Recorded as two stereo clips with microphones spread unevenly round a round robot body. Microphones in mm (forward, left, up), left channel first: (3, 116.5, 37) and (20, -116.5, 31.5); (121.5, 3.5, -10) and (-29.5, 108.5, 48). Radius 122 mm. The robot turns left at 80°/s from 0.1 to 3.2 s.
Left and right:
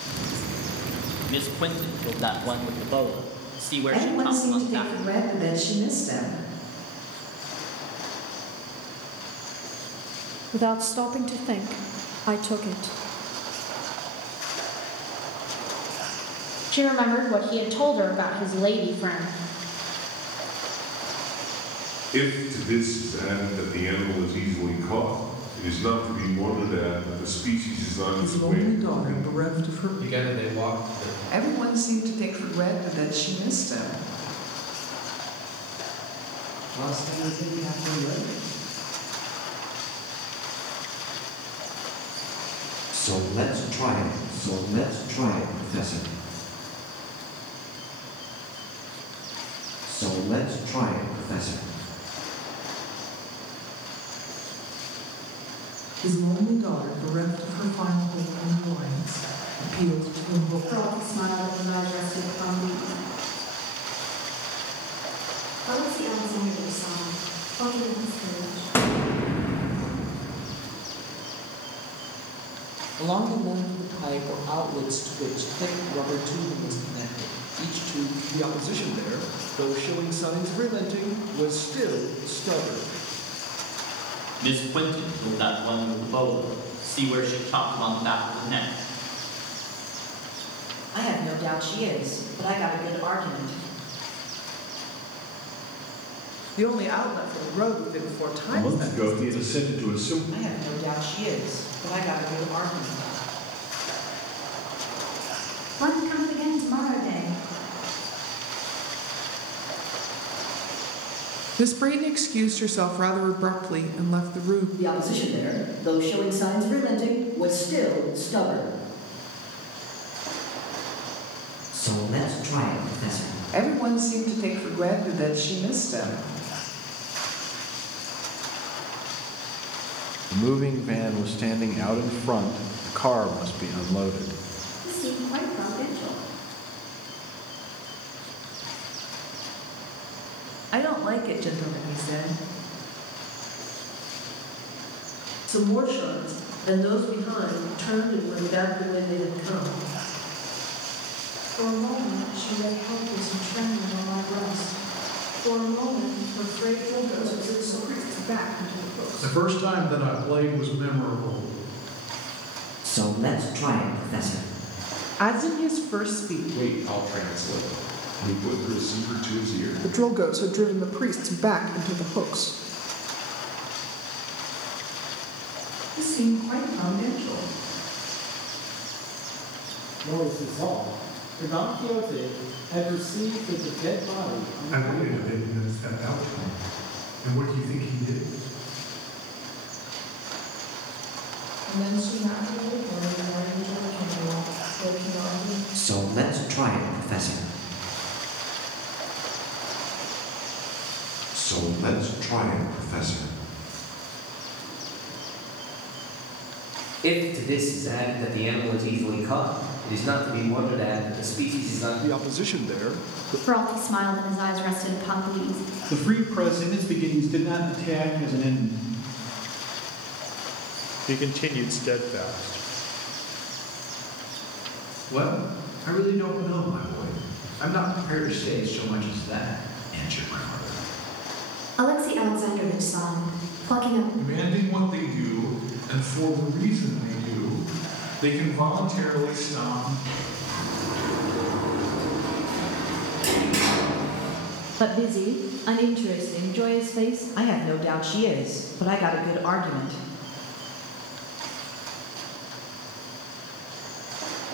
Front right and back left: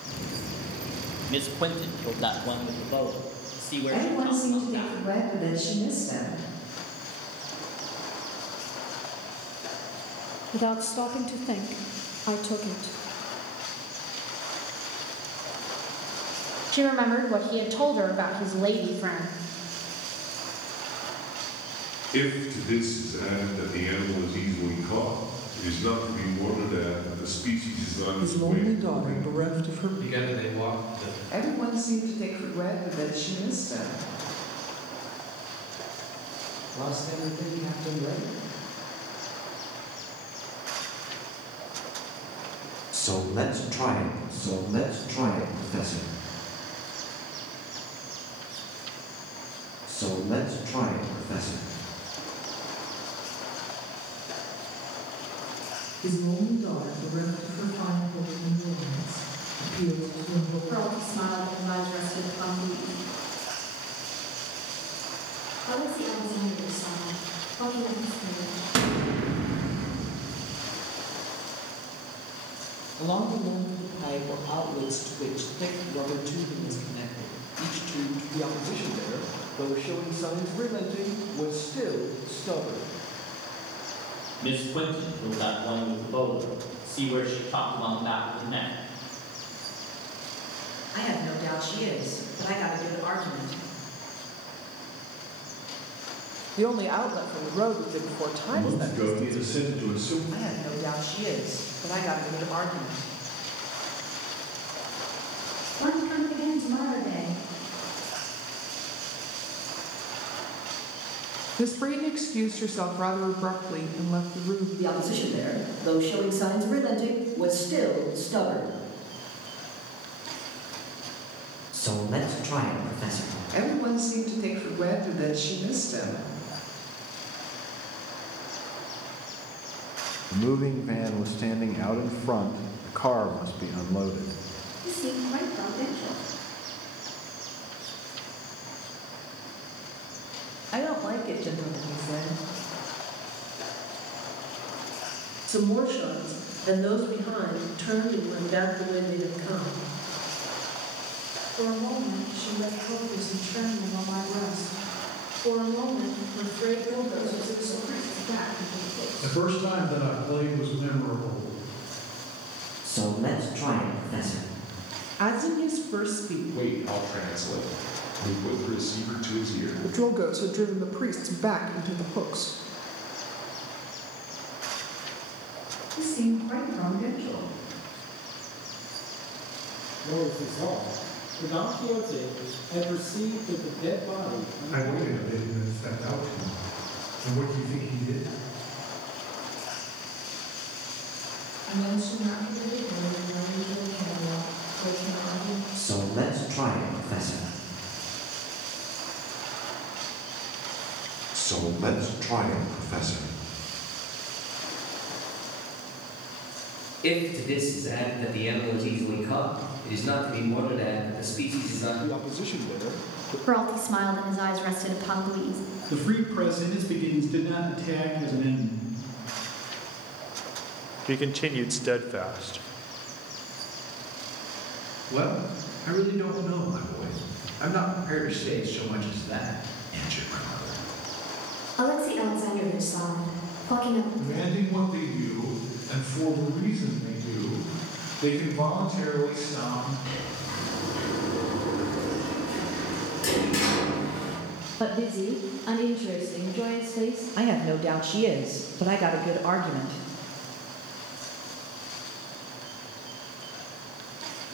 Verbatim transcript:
Miss Quinton killed that one with the bow. See where Anyone she comes from. Anyone seemed to take for granted that she missed him. Without stopping to think, I took it. She remembered what he had told her about his lady friend. If to this is added that the animal is easily caught, it is not to be wondered at that the species is not his lonely daughter bereft of her. Together they walked. Everyone seemed to take for granted that she missed him. Lost anything after late? So let's try it. So let's try it, Professor. So let's try it, Professor. His lonely daughter, bereft of her final hope and endurance, appealed to him. Pearl smiled at the knives rested upon me. What was the Alexander song? Walking up his courage. Along the length of the pipe were outlets to which thick rubber tubing was connected. Each tube, the opposition there, though showing signs of relenting, was still stubborn. Miss Quinton killed that one with the boulder. See where she chopped along that with the neck. I have no doubt she is, but I got a good argument. The only outlet from the road within four times that distance. A month ago, he had assented to assume. I have no doubt she is, but I got a good argument. One comes again tomorrow day. Miss Brayton excused herself rather abruptly and left the room. The opposition there, though showing signs of relenting, was still stubborn. So let's try it, Professor. Everyone seemed to take for granted that she missed him. The moving van was standing out in front. The car must be unloaded. This seemed quite confidential. I don't like it, gentlemen, he said. Some more shots, and those behind turned and went back the way they had come. For a moment, she lay helpless and trembling on my breast. For a moment, her frail fingers was so back into the books. The first time that I played was memorable. So let's try it, Professor. As in his first speech. Wait, I'll translate. He put the receiver to his ear. The drill goats had driven the priests back into the hooks. This seemed quite confidential. Nor was this all. For Don Quixote had perceived that the dead body. I waited a bit and then stepped out to him. And what do you think he did? And then soon after the day, the angel came along, looking on him. So let's try it, Professor. So let's try it, Professor. If to this is added that the animal is easily caught, it is not to be wondered at that the species is not the opposition there. Feralti smiled and his eyes rested upon Louise. The Free Press in its beginnings did not attack as an enemy. He continued steadfast. Well, I really don't know, my boy. I'm not prepared to say so much as that, answered my mother. Alexei Alexandrovich son, plucking up. Demanding what they do, and for the reason they do, they can voluntarily stop. But busy, uninteresting, joyous face? I have no doubt she is, but I got a good argument.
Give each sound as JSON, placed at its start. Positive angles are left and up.
{"t": 1.3, "sound": "a man speaking", "azimuth_deg": 95, "distance_m": 0.7}
{"t": 3.9, "sound": "a woman speaking", "azimuth_deg": -75, "distance_m": 1.3}
{"t": 10.5, "sound": "a woman speaking", "azimuth_deg": -35, "distance_m": 0.6}
{"t": 16.7, "sound": "a woman speaking", "azimuth_deg": 60, "distance_m": 0.9}
{"t": 22.1, "sound": "a man speaking", "azimuth_deg": -5, "distance_m": 2.5}
{"t": 28.2, "sound": "a woman speaking", "azimuth_deg": 90, "distance_m": 1.0}
{"t": 30.0, "sound": "a man speaking", "azimuth_deg": -15, "distance_m": 3.0}
{"t": 31.3, "sound": "a woman speaking", "azimuth_deg": -105, "distance_m": 1.2}
{"t": 36.7, "sound": "a man speaking", "azimuth_deg": 80, "distance_m": 3.0}
{"t": 42.9, "sound": "a man speaking", "azimuth_deg": 35, "distance_m": 2.0}
{"t": 44.3, "sound": "a man speaking", "azimuth_deg": 60, "distance_m": 3.0}
{"t": 49.9, "sound": "a man speaking", "azimuth_deg": 25, "distance_m": 1.5}
{"t": 56.0, "sound": "a woman speaking", "azimuth_deg": -75, "distance_m": 1.5}
{"t": 60.7, "sound": "a woman speaking", "azimuth_deg": 140, "distance_m": 3.0}
{"t": 65.7, "sound": "a woman speaking", "azimuth_deg": -40, "distance_m": 2.5}
{"t": 68.8, "sound": "an explosion", "azimuth_deg": 175, "distance_m": 0.7}
{"t": 73.0, "sound": "a woman speaking", "azimuth_deg": -20, "distance_m": 1.3}
{"t": 78.3, "sound": "a man speaking", "azimuth_deg": -105, "distance_m": 1.0}
{"t": 84.4, "sound": "a man speaking", "azimuth_deg": -100, "distance_m": 1.7}
{"t": 90.9, "sound": "a man speaking", "azimuth_deg": -15, "distance_m": 1.8}
{"t": 96.6, "sound": "a woman speaking", "azimuth_deg": 70, "distance_m": 0.8}
{"t": 98.5, "sound": "a man speaking", "azimuth_deg": -175, "distance_m": 1.2}
{"t": 100.3, "sound": "a man speaking", "azimuth_deg": 30, "distance_m": 1.4}
{"t": 105.8, "sound": "a woman speaking", "azimuth_deg": -85, "distance_m": 2.0}
{"t": 111.6, "sound": "a woman speaking", "azimuth_deg": -100, "distance_m": 0.5}
{"t": 114.8, "sound": "a man speaking", "azimuth_deg": 135, "distance_m": 2.0}
{"t": 121.7, "sound": "a man speaking", "azimuth_deg": 45, "distance_m": 3.0}
{"t": 123.5, "sound": "a woman speaking", "azimuth_deg": -165, "distance_m": 1.2}
{"t": 130.3, "sound": "a man speaking", "azimuth_deg": 0, "distance_m": 0.7}
{"t": 134.8, "sound": "a woman speaking", "azimuth_deg": 25, "distance_m": 3.0}
{"t": 140.7, "sound": "a woman speaking", "azimuth_deg": -115, "distance_m": 0.9}
{"t": 145.5, "sound": "a woman speaking", "azimuth_deg": 120, "distance_m": 1.7}
{"t": 151.6, "sound": "a woman speaking", "azimuth_deg": 110, "distance_m": 3.0}
{"t": 156.8, "sound": "a woman speaking", "azimuth_deg": -110, "distance_m": 1.5}
{"t": 159.2, "sound": "a man speaking", "azimuth_deg": -70, "distance_m": 1.6}
{"t": 162.8, "sound": "a man speaking", "azimuth_deg": -95, "distance_m": 1.3}
{"t": 165.2, "sound": "a woman speaking", "azimuth_deg": 180, "distance_m": 0.9}
{"t": 166.5, "sound": "a man speaking", "azimuth_deg": 30, "distance_m": 2.5}
{"t": 169.8, "sound": "a woman speaking", "azimuth_deg": -125, "distance_m": 0.6}
{"t": 176.0, "sound": "a woman speaking", "azimuth_deg": -80, "distance_m": 2.5}
{"t": 180.0, "sound": "a man speaking", "azimuth_deg": 20, "distance_m": 2.5}
{"t": 184.7, "sound": "a man speaking", "azimuth_deg": -80, "distance_m": 1.9}
{"t": 191.7, "sound": "a woman speaking", "azimuth_deg": -15, "distance_m": 3.0}
{"t": 195.8, "sound": "a man speaking", "azimuth_deg": -130, "distance_m": 1.4}
{"t": 201.3, "sound": "a man speaking", "azimuth_deg": 65, "distance_m": 2.0}
{"t": 207.0, "sound": "a man speaking", "azimuth_deg": -10, "distance_m": 1.6}
{"t": 212.0, "sound": "a man speaking", "azimuth_deg": -70, "distance_m": 0.5}
{"t": 213.5, "sound": "a woman speaking", "azimuth_deg": 125, "distance_m": 1.1}
{"t": 215.9, "sound": "a man speaking", "azimuth_deg": 180, "distance_m": 1.3}
{"t": 221.1, "sound": "a man speaking", "azimuth_deg": 45, "distance_m": 0.6}
{"t": 225.1, "sound": "a man speaking", "azimuth_deg": 115, "distance_m": 2.0}
{"t": 231.8, "sound": "a woman speaking", "azimuth_deg": -55, "distance_m": 2.0}
{"t": 234.2, "sound": "a man speaking", "azimuth_deg": -90, "distance_m": 1.8}
{"t": 240.1, "sound": "a sliding door", "azimuth_deg": -25, "distance_m": 3.0}
{"t": 244.8, "sound": "a woman speaking", "azimuth_deg": -110, "distance_m": 0.6}
{"t": 247.4, "sound": "a man speaking", "azimuth_deg": 95, "distance_m": 0.6}